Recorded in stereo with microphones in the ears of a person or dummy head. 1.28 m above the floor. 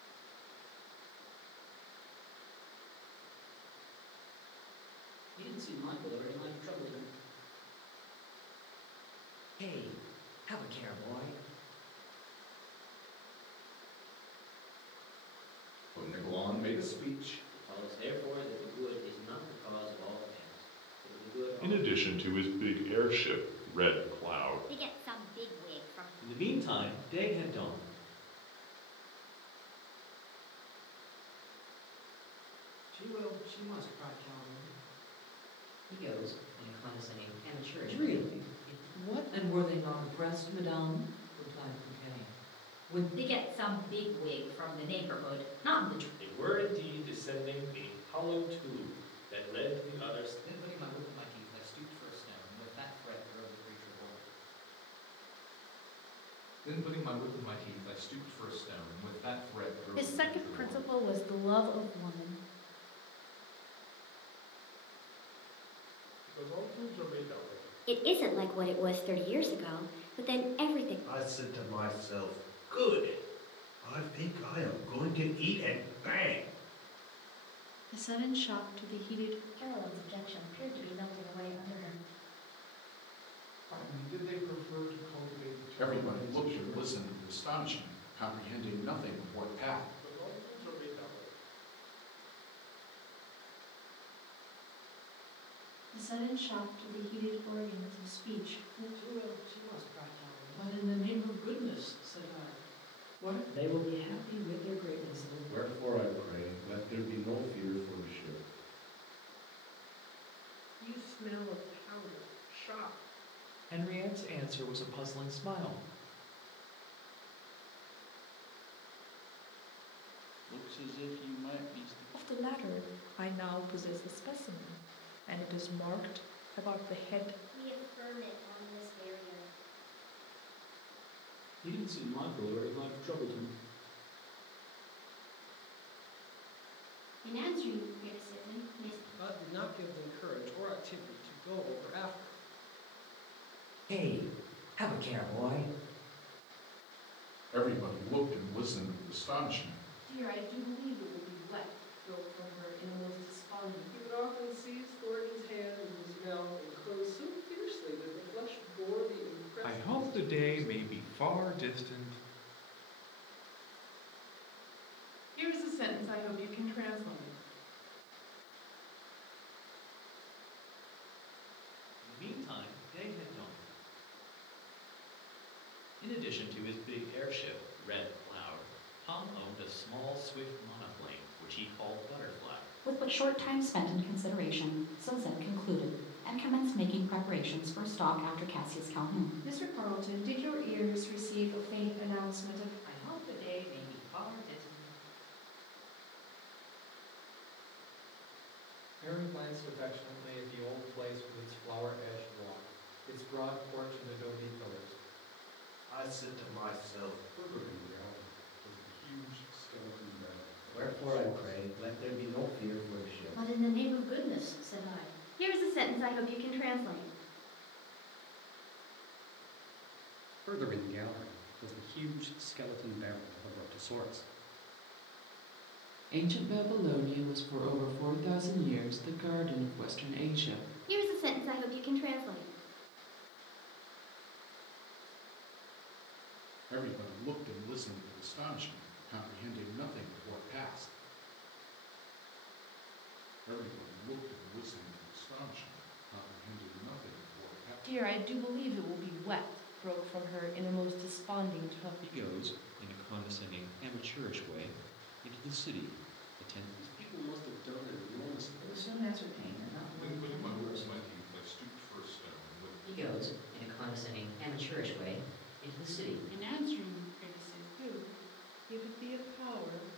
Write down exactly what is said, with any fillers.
He didn't see Michael or any like trouble with him. Hey, have a care, boy. When Niguan made a speech. Tells therefore that the good is not the cause of all things. The good In addition to his big airship, Red Cloud. To get some big wig from. In the meantime, day had dawned. She will, she must, cried Calvin. He goes in a condescending amateurish way. Really? What? And were they not oppressed, madame? Replied Fouquet. When they get some big wig from the neighborhood, not in the truth. They were indeed descending a hollow tube that led to the others. Then putting my whip in my teeth, I stooped for a stone, and with that threat drove the creature forward. Then putting my whip in my teeth, I stooped for a stone, and with that threat drove His second principle was the love of woman. Because all tubes are made that way. It isn't like what it was thirty years ago, but then everything... I said to myself, good. I think I am going to eat and bang. The sudden shock to the heated... Carolyn's objection appeared to be melting away under her. Did they prefer to cultivate the... Everybody looked and listened with astonishment, comprehending nothing of what happened. But all tubes are made that way. The sudden shock to the heated organs of speech. She will, she must, cried Calvin. But in the name of goodness, said I. What? They will be happy with their greatness. Wherefore I pray, let there be no fear for the ship. You smell of powder, shock. Henriette's answer was a puzzling smile. Looks as if you might be... Of the latter, I now possess a specimen. And it is marked about the head. We affirm it on this barrier. He didn't see Michael or it might have troubled him. In answering your criticism, Miss God did not give them courage or activity to go over after. Hey, have a care, boy. Everybody looked and listened with astonishment. Dear, I do believe it will be wet, built from her in a most despondent. He would often seize Gordon's hand in his mouth and close so fiercely that the flesh bore the impressive. I hope the day may be far distant. Here's a sentence I hope you can translate. In the meantime, day had dawned. In addition to his big airship, Red Cloud, Tom owned a small, swift monoplane, which he called Butterfly. With but short time spent in consideration, Suzette concluded and commenced making preparations for a stalk after Cassius Calhoun. Mister Carleton, did your ears receive a faint announcement of... I hope the day may be far distant. Mary glanced affectionately at the old place with its flower-edged walk, its broad porch and adobe pillars. I said to myself, quivering around was a huge skeleton bed. Wherefore I pray, let there be no fear for the ship. But in the name of goodness, said I. Here's a sentence I hope you can translate. Further in the gallery was the huge skeleton barrel of a Brontosaurus. Ancient Babylonia was for over four thousand years the garden of Western Asia. Here's a sentence I hope you can translate. Everybody looked and listened with astonishment, comprehending nothing of what passed. Everybody looked and listened with astonishment, comprehending nothing of what passed. Dear, I do believe it will be wet, broke from her in a most desponding tone. He goes, in a condescending, amateurish way, into the city, attending. These people must have done it enormously. It was soon ascertained that not one of them was. I stooped for a stone. He goes, in a condescending, amateurish way, into the city. In answering criticism, who, if it be a power,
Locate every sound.
5.4 s a man speaking: 10° right (ahead or behind), 1.7 m
9.6 s a man speaking: 55° left (ahead or behind), 0.8 m
15.9 s a man speaking: 40° left (ahead or behind), 1.2 m
17.5 s a man speaking: 20° right (ahead or behind), 1.1 m
21.6 s a man speaking: 40° right (ahead or behind), 0.6 m
24.7 s a woman speaking: 10° right (ahead or behind), 0.6 m
26.2 s a man speaking: 45° left (ahead or behind), 1.3 m
32.9 s a man speaking: 10° right (ahead or behind), 2 m
35.9 s a man speaking: centre (ahead or behind), 2.5 m
37.9 s a woman speaking: 30° left (ahead or behind), 0.7 m
39.3 s a woman speaking: 50° left (ahead or behind), 1.6 m
43.2 s a woman speaking: 60° left (ahead or behind), 1.0 m
46.2 s a man speaking: centre (ahead or behind), 2 m
50.4 s a man speaking: 35° right (ahead or behind), 1.1 m
56.6 s a man speaking: 40° left (ahead or behind), 2 m
60.0 s a woman speaking: 65° left (ahead or behind), 0.5 m
66.3 s a man speaking: 70° left (ahead or behind), 1.0 m
67.9 s a woman speaking: 10° left (ahead or behind), 0.7 m
71.0 s a man speaking: 40° left (ahead or behind), 2.5 m
77.9 s a woman speaking: 50° left (ahead or behind), 0.7 m
79.6 s a woman speaking: 20° left (ahead or behind), 1.4 m
83.7 s a man speaking: 35° left (ahead or behind), 2.5 m
85.8 s a man speaking: 65° left (ahead or behind), 1.3 m
89.9 s a man speaking: 70° left (ahead or behind), 1.2 m
95.9 s a woman speaking: 45° right (ahead or behind), 1.4 m
99.0 s a man speaking: 20° right (ahead or behind), 0.9 m
100.5 s a woman speaking: 25° left (ahead or behind), 2 m
103.5 s a man speaking: 40° left (ahead or behind), 1.6 m
105.5 s a man speaking: 40° right (ahead or behind), 1.1 m
110.8 s a woman speaking: 45° left (ahead or behind), 0.9 m
113.7 s a woman speaking: centre (ahead or behind), 0.7 m
120.5 s a man speaking: 35° left (ahead or behind), 0.6 m
122.1 s a woman speaking: 65° left (ahead or behind), 0.7 m
127.5 s a woman speaking: 45° right (ahead or behind), 1.2 m
131.6 s a man speaking: 25° left (ahead or behind), 1.9 m
137.2 s a woman speaking: 5° left (ahead or behind), 1.4 m
139.2 s a man speaking: 50° left (ahead or behind), 0.6 m
143.9 s a man speaking: 15° right (ahead or behind), 0.8 m
147.5 s a man speaking: centre (ahead or behind), 2 m
150.1 s a woman speaking: 60° left (ahead or behind), 2.0 m
153.9 s a woman speaking: 25° left (ahead or behind), 1.1 m
159.6 s a man speaking: 60° left (ahead or behind), 0.5 m
165.4 s a woman speaking: 70° left (ahead or behind), 1.3 m
172.0 s a man speaking: centre (ahead or behind), 1.0 m
176.0 s a man speaking: 65° left (ahead or behind), 0.9 m
182.8 s a woman speaking: 35° left (ahead or behind), 0.8 m
189.4 s a woman speaking: 20° right (ahead or behind), 1.2 m
192.8 s a man speaking: 60° left (ahead or behind), 1.4 m
199.0 s a man speaking: 10° left (ahead or behind), 2.0 m
205.9 s a man speaking: 30° right (ahead or behind), 1.5 m
207.4 s a man speaking: 65° right (ahead or behind), 1.2 m
210.7 s a man speaking: 5° left (ahead or behind), 1.1 m
213.3 s a woman speaking: 45° left (ahead or behind), 1.4 m
215.4 s a woman speaking: 55° left (ahead or behind), 0.8 m
220.5 s a man speaking: 50° right (ahead or behind), 0.6 m
226.1 s a woman speaking: 55° right (ahead or behind), 0.6 m
230.9 s a woman speaking: 20° right (ahead or behind), 0.7 m
236.7 s a man speaking: 45° right (ahead or behind), 0.6 m
243.5 s a man speaking: 50° right (ahead or behind), 0.7 m
247.8 s a woman speaking: 10° right (ahead or behind), 0.8 m
252.0 s a man speaking: 35° right (ahead or behind), 0.5 m
256.8 s a man speaking: 40° left (ahead or behind), 1.0 m
258.6 s a man speaking: 10° right (ahead or behind), 1.8 m
260.0 s a man speaking: 55° left (ahead or behind), 1.6 m
262.9 s a man speaking: 5° right (ahead or behind), 2.0 m
266.3 s a woman speaking: 10° left (ahead or behind), 1.2 m
267.8 s a woman speaking: 40° right (ahead or behind), 0.8 m